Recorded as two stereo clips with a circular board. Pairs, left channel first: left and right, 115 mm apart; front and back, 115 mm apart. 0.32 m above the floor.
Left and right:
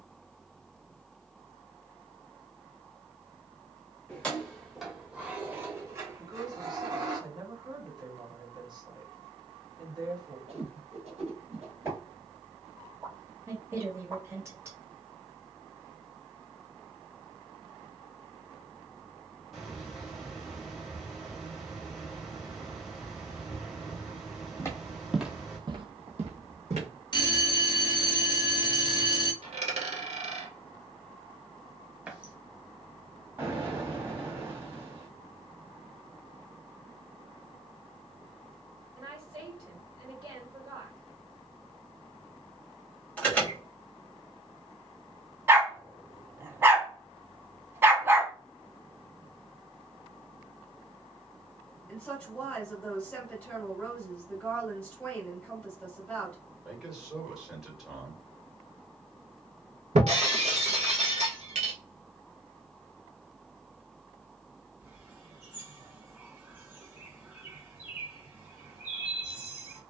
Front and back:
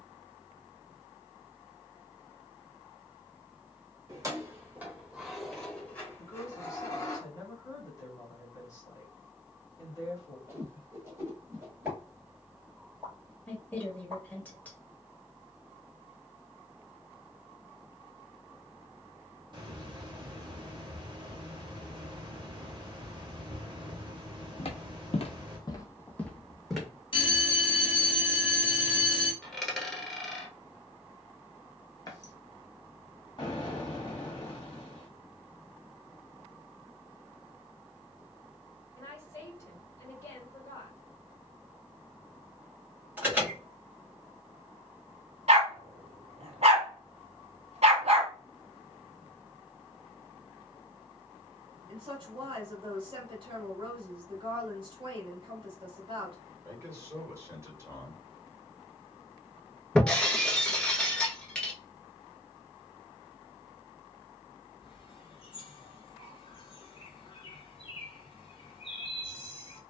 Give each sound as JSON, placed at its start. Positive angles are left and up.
{"t": 4.1, "sound": "keys jangling", "azimuth_deg": 155, "distance_m": 1.0}
{"t": 6.2, "sound": "a woman speaking", "azimuth_deg": -55, "distance_m": 1.4}
{"t": 10.5, "sound": "a whoosh", "azimuth_deg": -110, "distance_m": 1.6}
{"t": 11.8, "sound": "a pop", "azimuth_deg": -105, "distance_m": 1.6}
{"t": 13.5, "sound": "a woman speaking", "azimuth_deg": -60, "distance_m": 1.1}
{"t": 19.5, "sound": "a hiss", "azimuth_deg": 180, "distance_m": 1.0}
{"t": 24.6, "sound": "footsteps", "azimuth_deg": 30, "distance_m": 0.8}
{"t": 27.1, "sound": "a bell", "azimuth_deg": 40, "distance_m": 0.6}
{"t": 29.4, "sound": "a dropped coin", "azimuth_deg": -90, "distance_m": 1.1}
{"t": 32.1, "sound": "a running tap", "azimuth_deg": -20, "distance_m": 0.7}
{"t": 33.4, "sound": "an explosion", "azimuth_deg": -25, "distance_m": 1.4}
{"t": 39.0, "sound": "a woman speaking", "azimuth_deg": -50, "distance_m": 1.5}
{"t": 43.2, "sound": "an alarm", "azimuth_deg": 140, "distance_m": 1.3}
{"t": 45.5, "sound": "a dog barking", "azimuth_deg": -160, "distance_m": 0.7}
{"t": 51.9, "sound": "a woman speaking", "azimuth_deg": 165, "distance_m": 1.4}
{"t": 56.6, "sound": "a man speaking", "azimuth_deg": -170, "distance_m": 1.6}
{"t": 60.0, "sound": "breaking glass", "azimuth_deg": -85, "distance_m": 1.1}
{"t": 64.8, "sound": "a bird", "azimuth_deg": -25, "distance_m": 1.4}